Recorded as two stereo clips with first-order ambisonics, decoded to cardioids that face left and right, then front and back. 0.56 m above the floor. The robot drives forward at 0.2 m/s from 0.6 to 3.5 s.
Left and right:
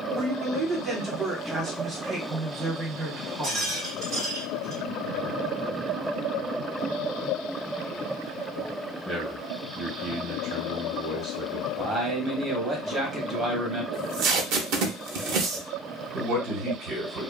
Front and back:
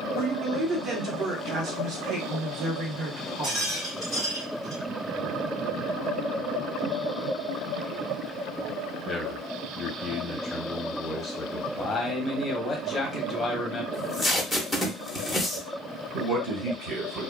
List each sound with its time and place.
0.1 s a woman speaking: 140° right, 0.9 m; by 3.7 s 160° right, 1.4 m
3.4 s a rattle: 130° right, 1.9 m
9.1 s a man speaking: 40° right, 1.1 m
11.8 s a man speaking: 55° right, 0.8 m
13.9 s tape being pulled: 95° right, 0.7 m
16.1 s a man speaking: 130° right, 1.7 m